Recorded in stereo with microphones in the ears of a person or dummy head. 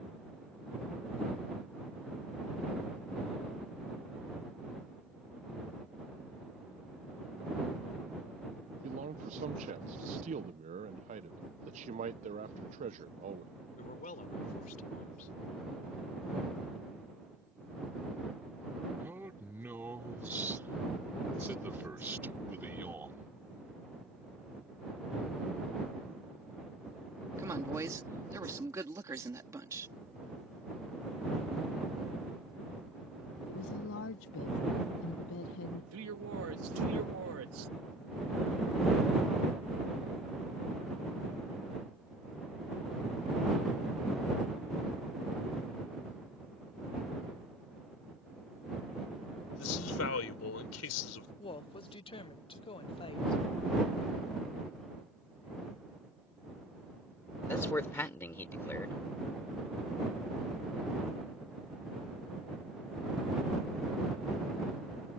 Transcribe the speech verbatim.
He longed for some chance to steal the mirror and hide it, that she might thereafter treasure it always. We were well in our first years. God knows, said the first with a yawn. Come on, boys. There were some good lookers in that bunch. There's a large bed and the bed hidden. Do your wards, do your wards. This is valuable in cases of... Wolf was determined to go and fight. That's worth patenting, he declared.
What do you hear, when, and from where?
8.8 s a man speaking: 40° right (ahead or behind)
13.8 s a man speaking: 45° left (ahead or behind)
19.0 s a man speaking: 10° right (ahead or behind)
27.4 s a woman speaking: 15° right (ahead or behind)
33.5 s a woman speaking: 75° left (ahead or behind)
35.9 s a man speaking: 80° right
49.6 s a man speaking: 80° left
51.4 s a woman speaking: 25° left (ahead or behind)
57.5 s a man speaking: 10° left (ahead or behind)